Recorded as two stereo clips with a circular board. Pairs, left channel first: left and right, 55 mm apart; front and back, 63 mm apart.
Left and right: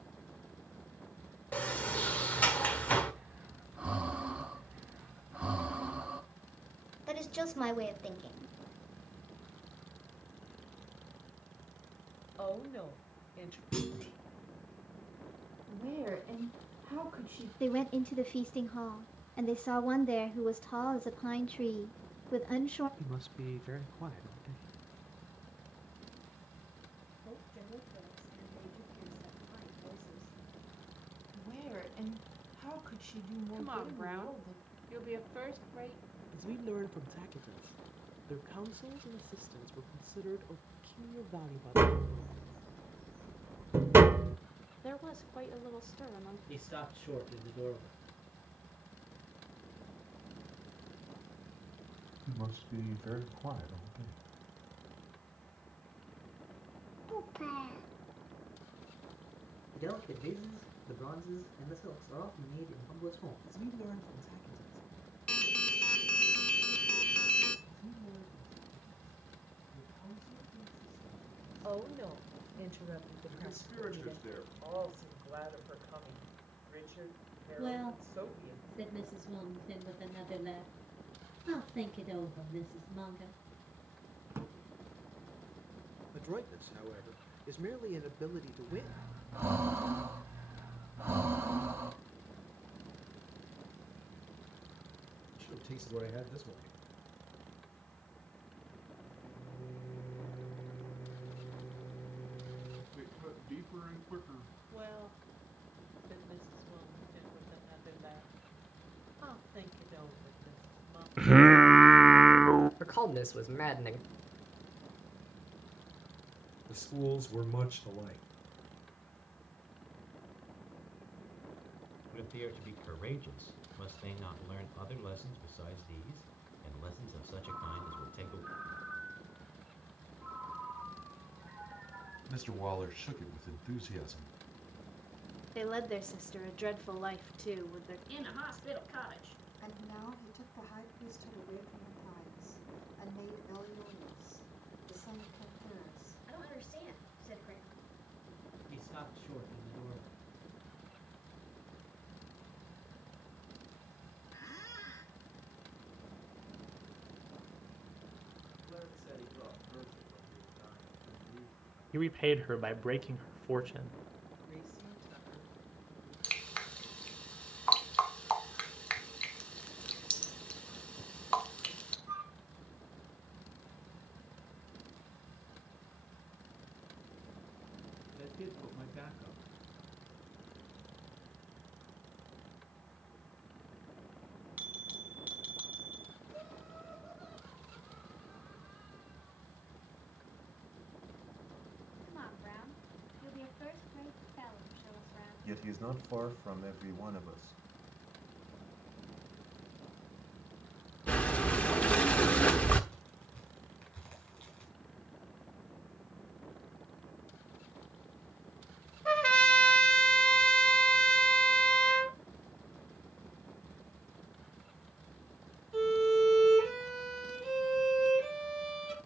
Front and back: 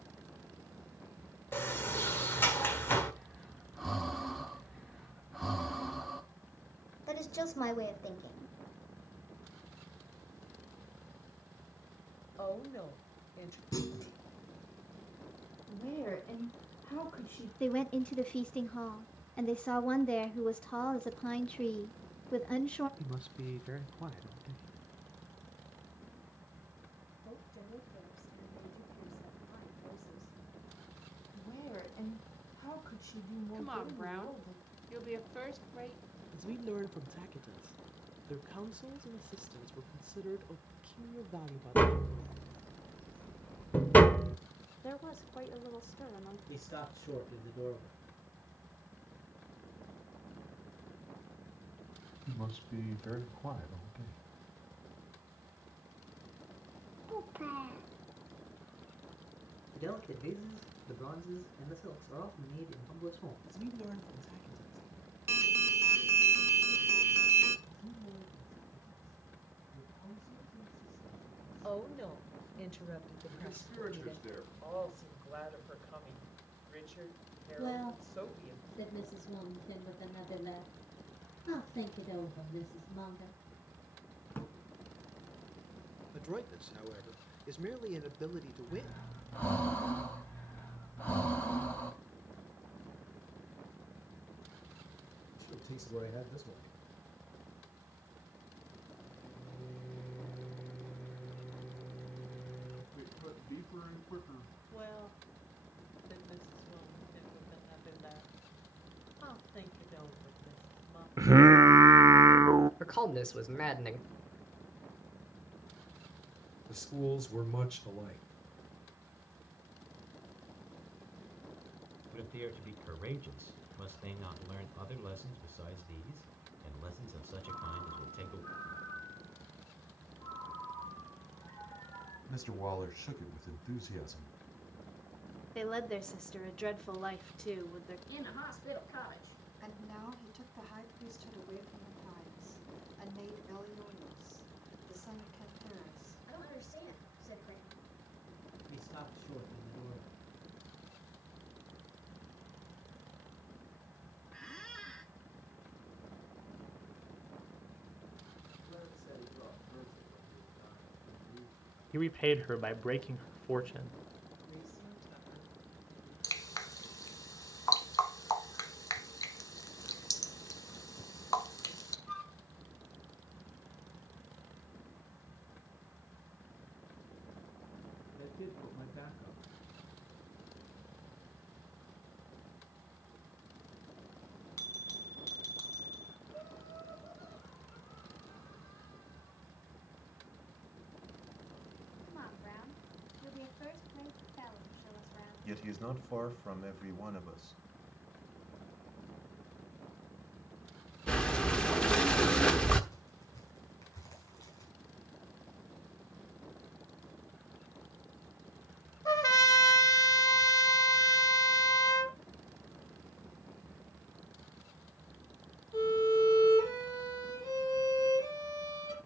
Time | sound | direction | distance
1.5 | a sliding door | 40° left | 1.3 m
3.1 | breathing | 90° right | 1.4 m
7.1 | a woman speaking | 15° left | 1.9 m
12.4 | a woman speaking | 30° left | 2.0 m
13.7 | a clunk | 15° left | 1.3 m
15.7 | a woman speaking | 45° right | 2.5 m
17.6 | a woman speaking | 50° left | 0.8 m
23.0 | a man speaking | 150° right | 0.9 m
27.2 | a woman speaking | 20° left | 8.5 m
31.3 | a woman speaking | 10° left | 3.5 m
33.5 | a woman speaking | 85° right | 1.5 m
36.3 | a woman speaking | 120° right | 0.9 m
41.8 | tapping | 60° right | 0.9 m
44.8 | a woman speaking | 25° left | 1.1 m
46.5 | a man speaking | 25° left | 6.5 m
52.3 | a man speaking | 75° right | 2.5 m
57.1 | a child speaking | 145° left | 1.0 m
59.8 | a man speaking | 55° left | 4 m
63.4 | a woman speaking | 90° left | 2.5 m
65.3 | an alarm | 150° left | 0.9 m
67.7 | a woman speaking | 5° left | 4 m
71.6 | a woman speaking | 80° right | 1.9 m
73.3 | a man speaking | 60° left | 4.5 m
74.6 | a woman speaking | 85° right | 2.5 m
77.6 | a woman speaking | 20° right | 7.5 m
84.3 | a drawer | 55° right | 2.5 m
86.1 | a man speaking | 115° right | 1.1 m
88.7 | breathing | 55° right | 2.5 m
95.3 | a man speaking | 15° left | 7 m
99.1 | a microwave | 65° left | 1.0 m
103.0 | a man speaking | 15° right | 4.5 m
104.7 | a woman speaking | 50° right | 2.5 m
111.2 | singing | 165° right | 0.5 m
112.8 | a man speaking | 70° left | 1.5 m
116.7 | a man speaking | 75° left | 1.7 m
122.1 | a man speaking | 135° left | 2 m
127.4 | a ringtone | 10° right | 5.5 m
132.3 | a man speaking | 20° left | 3 m
135.6 | a woman speaking | 55° left | 1.2 m
138.1 | a woman speaking | 10° left | 6 m
139.6 | a woman speaking | 90° left | 3.5 m
146.3 | a woman speaking | 25° left | 9.5 m
148.7 | a man speaking | 25° left | 4 m
154.3 | a squeak | 80° left | 1.0 m
158.7 | a man speaking | 5° right | 6 m
161.9 | a man speaking | 30° right | 1.0 m
164.5 | a woman speaking | 10° right | 7 m
166.2 | dripping | 25° left | 1.0 m
172.1 | a flute | 80° right | 1.2 m
178.2 | a man speaking | 10° right | 5 m
184.6 | a bell | 35° right | 3.5 m
186.3 | laughter | straight ahead | 6 m
192.0 | a woman speaking | 45° left | 3 m
195.4 | a man speaking | 100° right | 2 m
201.1 | breathing | 60° left | 1.3 m
202.9 | a crack | 20° left | 5 m
209.1 | a trumpet | 20° left | 1.0 m
215.7 | a violin | straight ahead | 5.5 m